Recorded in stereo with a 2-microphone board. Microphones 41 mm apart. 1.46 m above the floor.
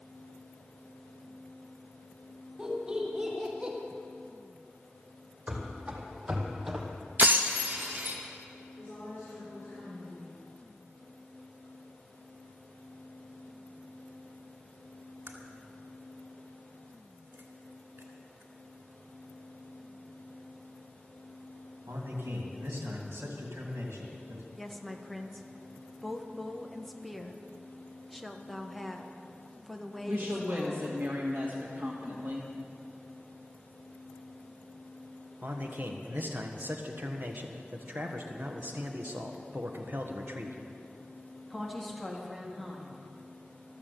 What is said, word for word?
On they came, and this time with such determination. Yes, my prince, both bow and spear shalt thou have, for the way... We shall win, said Mary Nesbit confidently. On they came, and this time with such determination that the trappers could not withstand the assault, but were compelled to retreat. Haughty strife ran high.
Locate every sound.
2.6 s laughter: 15° right (ahead or behind), 4.5 m
5.5 s running footsteps: 30° right (ahead or behind), 2.5 m; by 6.8 s 5° right (ahead or behind), 2 m
7.2 s breaking glass: 40° right (ahead or behind), 1.1 m
8.8 s a woman speaking: 55° left (ahead or behind), 4.5 m
15.3 s a crack: 60° right (ahead or behind), 1.9 m
21.9 s a man speaking: 65° right (ahead or behind), 2 m
24.6 s a woman speaking: 5° left (ahead or behind), 1.1 m
30.1 s a woman speaking: 30° right (ahead or behind), 1.8 m
35.4 s a man speaking: 45° right (ahead or behind), 1.4 m
41.5 s a woman speaking: 5° left (ahead or behind), 2.5 m